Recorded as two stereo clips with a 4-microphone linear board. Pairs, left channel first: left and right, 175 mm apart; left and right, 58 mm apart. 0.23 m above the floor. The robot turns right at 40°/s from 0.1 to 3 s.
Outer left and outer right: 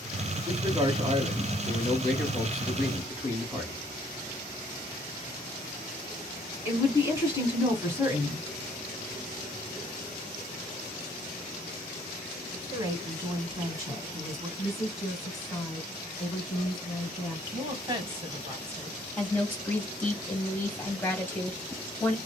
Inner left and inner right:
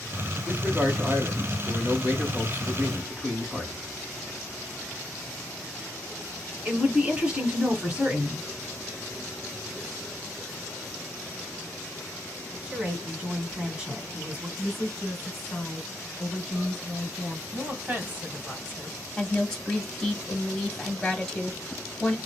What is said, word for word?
With regard to Ireland, there were no greater hopes of agreement between the parties. It would be interesting to know for certain. Mister Aiken joined Planchet, who was with Missus Joseph's side over James Roy Jack. No offense, said the boxer. As Noakes breathed deep in relief and gratitude, one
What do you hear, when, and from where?
0.5 s a man speaking: 135° right, 1.8 m; by 3.7 s 35° right, 1.8 m
6.7 s a woman speaking: 20° right (ahead or behind), 1.7 m
12.5 s a woman speaking: 20° right (ahead or behind), 2 m
14.6 s a woman speaking: centre (ahead or behind), 1.8 m
17.5 s a woman speaking: 30° right (ahead or behind), 1.5 m
19.2 s a woman speaking: 10° left (ahead or behind), 1.5 m